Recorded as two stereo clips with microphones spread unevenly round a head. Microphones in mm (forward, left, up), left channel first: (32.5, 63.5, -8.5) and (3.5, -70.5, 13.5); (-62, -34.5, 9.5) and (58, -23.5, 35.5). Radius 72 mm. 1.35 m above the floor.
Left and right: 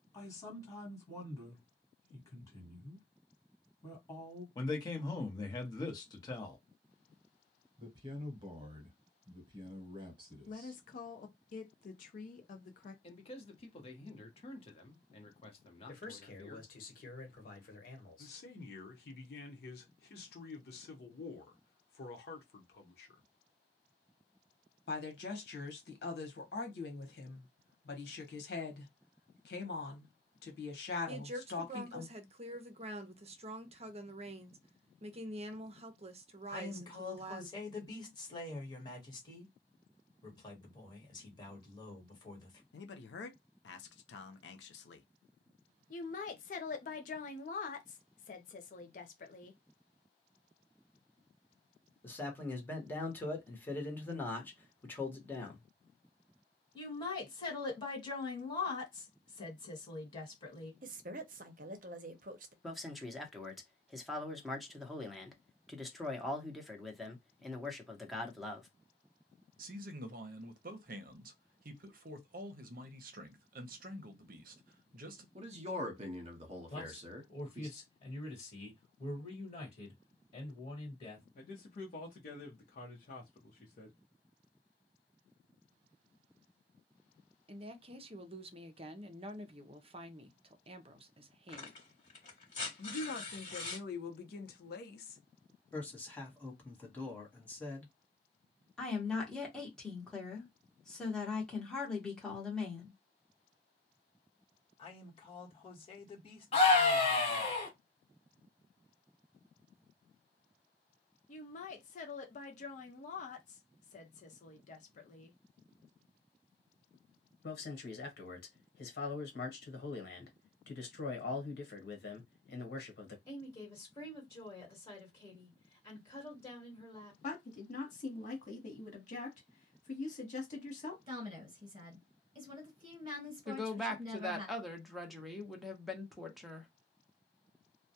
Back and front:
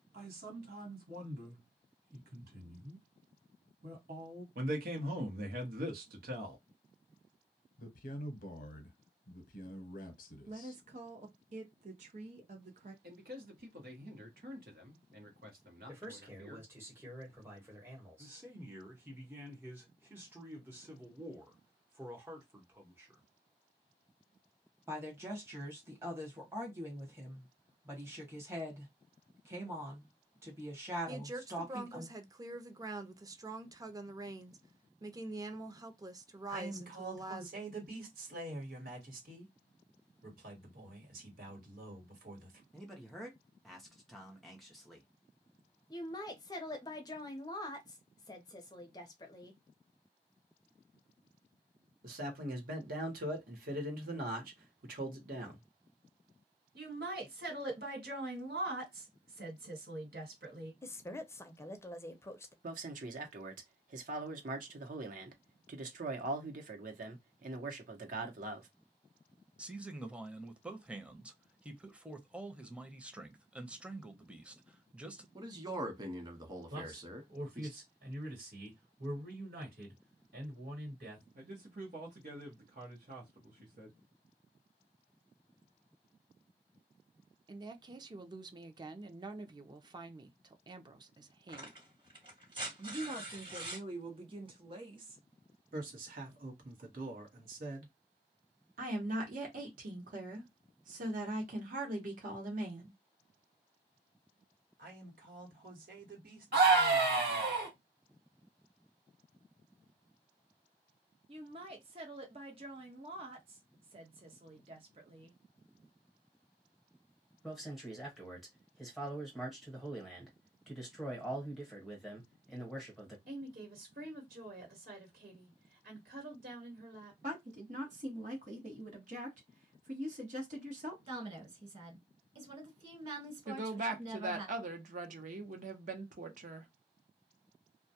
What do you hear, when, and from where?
0.1 s a man speaking: 15° left, 1.3 m
4.5 s a man speaking: 20° left, 0.9 m
7.8 s a man speaking: 160° right, 0.7 m
10.5 s a woman speaking: 50° left, 0.5 m
13.0 s a man speaking: 30° left, 0.9 m
15.9 s a man speaking: 80° left, 1.1 m
18.2 s a man speaking: 85° left, 0.9 m
24.9 s a woman speaking: 80° left, 1.1 m
31.1 s a woman speaking: 60° right, 0.6 m
36.5 s a man speaking: 25° left, 1.4 m
42.7 s a man speaking: 95° left, 0.6 m
45.9 s a woman speaking: 120° left, 0.6 m
52.0 s a man speaking: straight ahead, 1.0 m
56.8 s a woman speaking: 20° left, 1.5 m
60.8 s a woman speaking: 100° right, 0.6 m
62.6 s a man speaking: 10° right, 0.8 m
69.6 s a man speaking: 80° right, 0.7 m
75.3 s a man speaking: 55° right, 1.0 m
76.7 s a man speaking: 25° left, 1.3 m
81.3 s a man speaking: 45° left, 0.8 m
87.5 s a woman speaking: 50° right, 0.5 m
91.5 s tearing paper: 45° left, 1.5 m
92.8 s a woman speaking: 60° left, 0.7 m
95.7 s a man speaking: straight ahead, 1.3 m
98.8 s a woman speaking: 5° right, 0.9 m
104.8 s a man speaking: 25° left, 1.2 m
106.5 s a scream: 30° left, 1.5 m
111.3 s a woman speaking: 60° left, 0.9 m
117.4 s a man speaking: 95° left, 1.1 m
123.3 s a woman speaking: 25° left, 1.3 m
127.2 s a woman speaking: 45° left, 1.3 m
131.1 s a woman speaking: 45° right, 1.3 m
133.5 s a woman speaking: 5° right, 0.8 m